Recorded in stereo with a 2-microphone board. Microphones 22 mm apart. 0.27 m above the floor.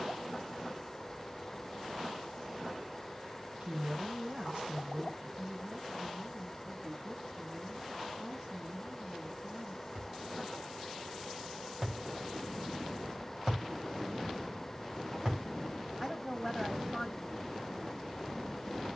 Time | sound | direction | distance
3.6 | a woman speaking | 55° right (ahead or behind) | 3 m
5.4 | a woman speaking | 40° right (ahead or behind) | 4 m
9.9 | a thud | 30° right (ahead or behind) | 5 m
16.0 | a woman speaking | 10° right (ahead or behind) | 1.7 m